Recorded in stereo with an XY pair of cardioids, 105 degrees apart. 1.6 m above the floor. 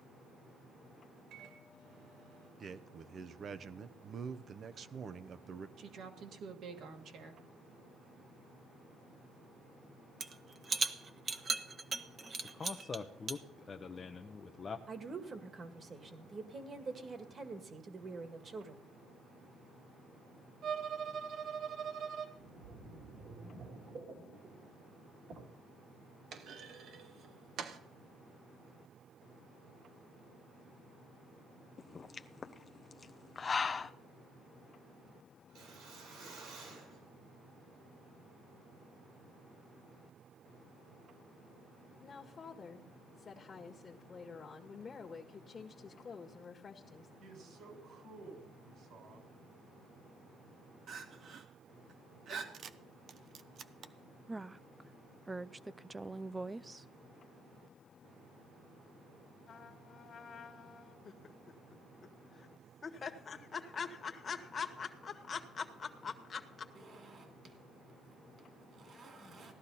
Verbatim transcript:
Dick, with his regiment, moved the next morning up the river. She dropped into a big armchair. The Cossack looked at Olenin with laughter. I drew from her conversation the opinion that she had a tendency to the rearing of children. Father, said Hyacinth later on, when Merriwig had changed his clothes and refreshed himself. He is so cruel, he sobbed. Rock, urged the cajoling voice.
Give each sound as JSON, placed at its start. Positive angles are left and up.
{"t": 1.3, "sound": "a microwave", "azimuth_deg": -60, "distance_m": 6.0}
{"t": 2.6, "sound": "a man speaking", "azimuth_deg": -45, "distance_m": 0.9}
{"t": 5.8, "sound": "a woman speaking", "azimuth_deg": -65, "distance_m": 2.5}
{"t": 10.2, "sound": "a rattle", "azimuth_deg": -30, "distance_m": 1.1}
{"t": 12.4, "sound": "a man speaking", "azimuth_deg": 40, "distance_m": 0.8}
{"t": 14.9, "sound": "a woman speaking", "azimuth_deg": -35, "distance_m": 2.0}
{"t": 20.6, "sound": "a violin", "azimuth_deg": -65, "distance_m": 2.0}
{"t": 22.4, "sound": "a splash", "azimuth_deg": -60, "distance_m": 3.0}
{"t": 26.3, "sound": "a clunk", "azimuth_deg": -65, "distance_m": 1.2}
{"t": 31.8, "sound": "a pop", "azimuth_deg": 35, "distance_m": 0.7}
{"t": 35.5, "sound": "a whoosh", "azimuth_deg": -70, "distance_m": 8.0}
{"t": 42.0, "sound": "a woman speaking", "azimuth_deg": 40, "distance_m": 1.6}
{"t": 47.2, "sound": "a man speaking", "azimuth_deg": -65, "distance_m": 5.5}
{"t": 50.9, "sound": "crying", "azimuth_deg": -60, "distance_m": 2.5}
{"t": 52.5, "sound": "a camera shutter", "azimuth_deg": -55, "distance_m": 0.8}
{"t": 54.3, "sound": "a woman speaking", "azimuth_deg": -15, "distance_m": 0.5}
{"t": 59.5, "sound": "a trumpet", "azimuth_deg": 55, "distance_m": 2.0}
{"t": 61.0, "sound": "laughter", "azimuth_deg": 40, "distance_m": 1.6}
{"t": 66.8, "sound": "a zipper", "azimuth_deg": -45, "distance_m": 3.0}